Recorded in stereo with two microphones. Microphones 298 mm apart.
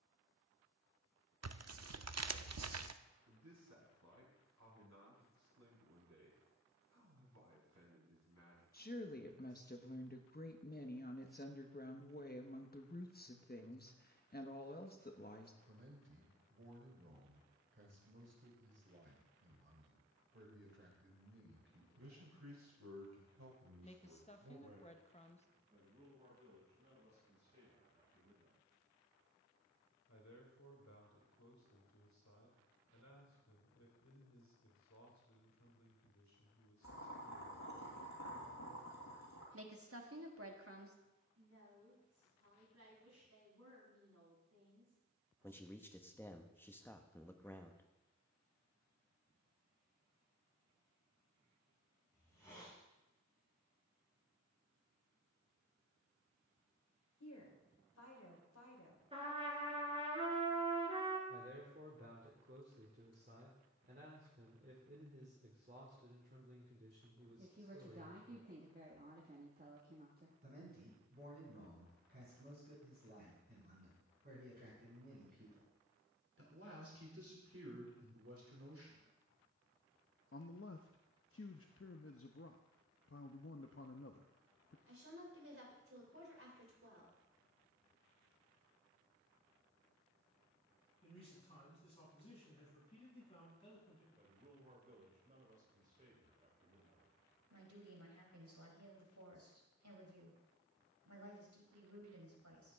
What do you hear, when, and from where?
1.4 s tearing paper: 65° right (ahead or behind), 0.5 m
3.3 s a man speaking: 75° right (ahead or behind), 5.5 m
8.7 s a woman speaking: 35° left (ahead or behind), 1.1 m
15.6 s a man speaking: 45° right (ahead or behind), 3 m
22.0 s a man speaking: 70° right (ahead or behind), 3.5 m
23.8 s a woman speaking: 25° left (ahead or behind), 1.0 m
25.7 s a man speaking: 25° right (ahead or behind), 6 m
30.1 s a man speaking: 75° left (ahead or behind), 3 m
36.8 s boiling: 75° left (ahead or behind), 3 m
39.5 s a woman speaking: 50° right (ahead or behind), 1.5 m
41.4 s a woman speaking: 60° right (ahead or behind), 7 m
45.4 s a man speaking: 10° left (ahead or behind), 0.9 m
52.1 s a hiss: 10° left (ahead or behind), 7.5 m
57.2 s a woman speaking: 70° left (ahead or behind), 3 m
59.1 s a trumpet: 20° right (ahead or behind), 2 m
61.3 s a man speaking: 35° right (ahead or behind), 1.8 m
67.4 s a woman speaking: 30° right (ahead or behind), 1.4 m
70.4 s a man speaking: 35° right (ahead or behind), 6.5 m
76.4 s a man speaking: 55° right (ahead or behind), 3 m
80.3 s a man speaking: 50° left (ahead or behind), 0.7 m
84.9 s a woman speaking: 50° right (ahead or behind), 3.5 m
91.0 s a man speaking: 20° left (ahead or behind), 7 m
94.2 s a man speaking: 30° right (ahead or behind), 4 m
97.5 s a woman speaking: 85° right, 3.5 m